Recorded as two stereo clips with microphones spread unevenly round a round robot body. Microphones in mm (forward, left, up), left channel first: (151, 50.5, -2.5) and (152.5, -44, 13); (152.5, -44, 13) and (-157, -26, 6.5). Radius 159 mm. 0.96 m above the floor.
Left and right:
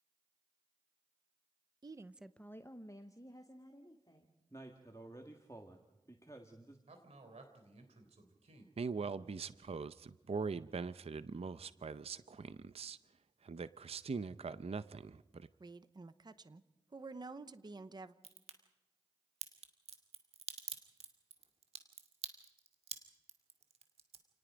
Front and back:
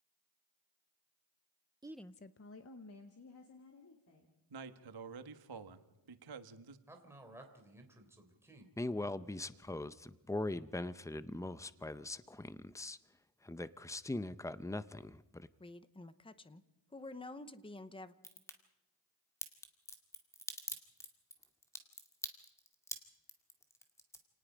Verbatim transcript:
Eating, said Polly. Oh, Mamsie hasn't had anything. Night had already fallen, because in this half an hour after the entrance of the king, it may well be supposed that Bori benefited most by this acquaintance, and that Christina got nothing but a Reed and McCutcheon, who were known to be endeavor.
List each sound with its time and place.
1.8 s a woman speaking: 115° right, 0.6 m; by 4.4 s 45° left, 3 m
4.5 s a man speaking: 165° left, 1.5 m
6.9 s a man speaking: 100° right, 3.5 m
8.8 s a man speaking: 85° right, 0.6 m
15.6 s a woman speaking: 70° right, 0.9 m
18.2 s a crack: 85° right, 2 m